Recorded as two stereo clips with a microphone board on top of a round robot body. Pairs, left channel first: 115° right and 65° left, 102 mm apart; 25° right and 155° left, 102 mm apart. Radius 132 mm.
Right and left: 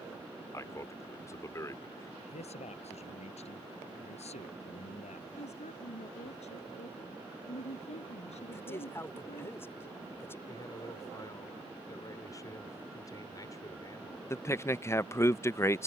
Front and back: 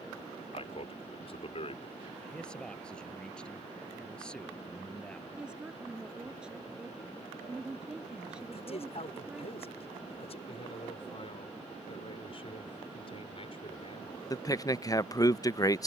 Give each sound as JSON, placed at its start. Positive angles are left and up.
{"t": 0.5, "sound": "a man speaking", "azimuth_deg": -50}
{"t": 2.2, "sound": "a man speaking", "azimuth_deg": -105}
{"t": 5.4, "sound": "a woman speaking", "azimuth_deg": -120}
{"t": 8.5, "sound": "a man speaking", "azimuth_deg": -45}
{"t": 10.5, "sound": "a man speaking", "azimuth_deg": -55}
{"t": 14.3, "sound": "a man speaking", "azimuth_deg": -60}